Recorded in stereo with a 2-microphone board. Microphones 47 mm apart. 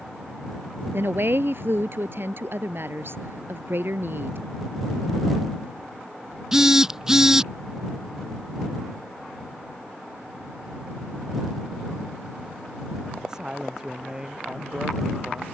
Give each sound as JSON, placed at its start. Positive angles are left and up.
{"t": 0.9, "sound": "a woman speaking", "side_deg": -55}
{"t": 6.5, "sound": "a phone buzzing", "side_deg": -10}
{"t": 13.2, "sound": "a woman speaking", "side_deg": -15}